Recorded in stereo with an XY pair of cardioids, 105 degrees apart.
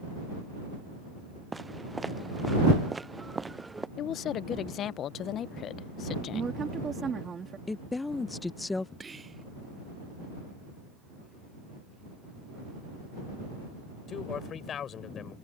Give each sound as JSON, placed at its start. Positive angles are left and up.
{"t": 1.5, "sound": "footsteps", "azimuth_deg": -15}
{"t": 4.0, "sound": "a woman speaking", "azimuth_deg": 65}
{"t": 6.3, "sound": "a woman speaking", "azimuth_deg": -40}
{"t": 7.7, "sound": "a woman speaking", "azimuth_deg": 20}
{"t": 9.0, "sound": "whispering", "azimuth_deg": -30}
{"t": 14.1, "sound": "a man speaking", "azimuth_deg": 55}